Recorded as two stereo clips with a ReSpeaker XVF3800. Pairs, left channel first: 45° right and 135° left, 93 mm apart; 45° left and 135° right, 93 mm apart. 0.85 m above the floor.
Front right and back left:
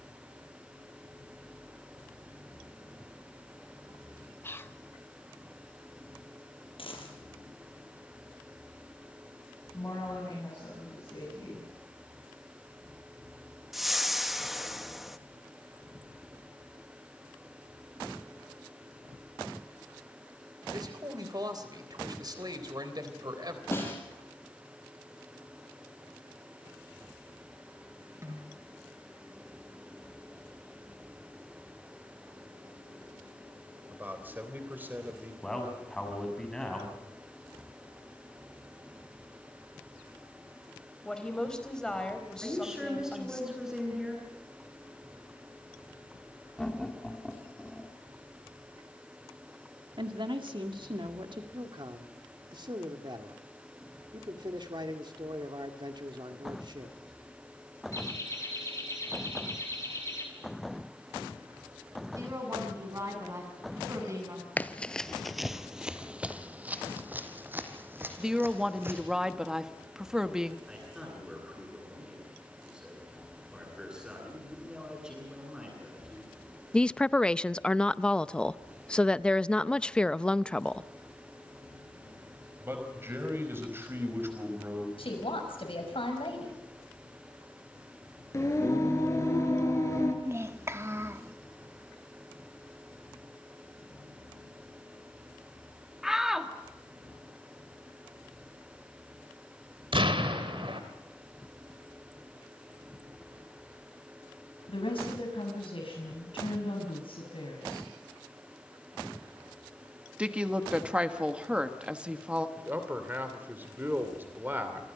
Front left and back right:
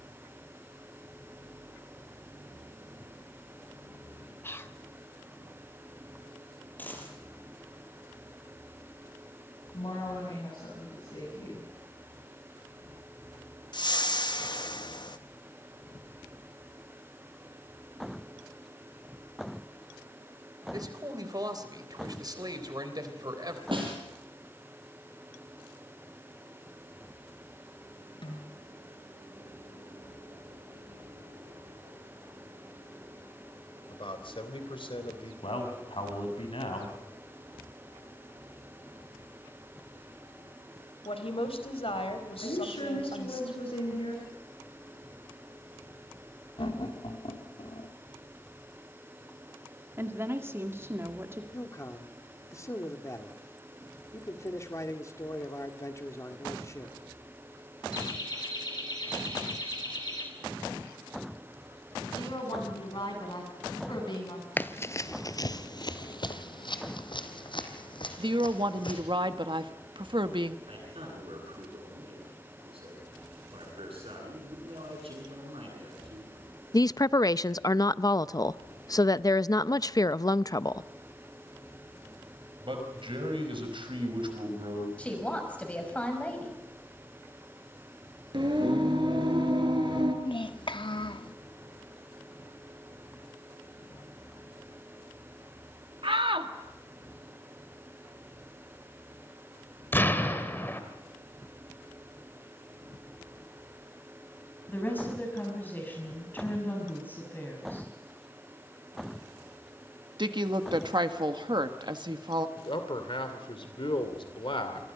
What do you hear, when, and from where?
4.4 s whispering: straight ahead, 0.9 m
6.8 s a dropped coin: 25° right, 4.5 m
9.7 s a woman speaking: 15° left, 8 m
13.7 s a whoosh: 50° left, 1.2 m
20.7 s a man speaking: straight behind, 3.5 m
23.7 s a snare drum: 110° right, 6 m
28.2 s a snare drum: 75° left, 6 m
33.9 s a man speaking: 65° left, 3.5 m
35.4 s a man speaking: 40° left, 6.5 m
41.0 s a woman speaking: 40° left, 4 m
42.4 s a woman speaking: 55° left, 9.5 m
46.6 s laughter: 40° left, 2.5 m
50.0 s a woman speaking: 165° left, 2 m
51.5 s a man speaking: 100° left, 2 m
57.9 s laughter: 10° left, 1.7 m
62.1 s a woman speaking: 80° left, 8.5 m
64.6 s running footsteps: 5° left, 0.8 m; by 69.0 s 70° left, 3 m
68.2 s a woman speaking: 140° right, 1.3 m
70.7 s a man speaking: 140° right, 9.5 m
76.7 s a woman speaking: 30° left, 0.5 m
82.6 s a man speaking: 160° right, 5.5 m
85.0 s a woman speaking: 30° right, 6 m
88.3 s singing: 100° right, 3 m
90.2 s a child speaking: 75° left, 0.8 m
96.0 s a shout: 140° right, 1.8 m
99.9 s an explosion: 115° left, 2 m
104.7 s a woman speaking: 25° right, 5.5 m
110.2 s a woman speaking: 145° right, 1.6 m
112.6 s a man speaking: 70° left, 2.5 m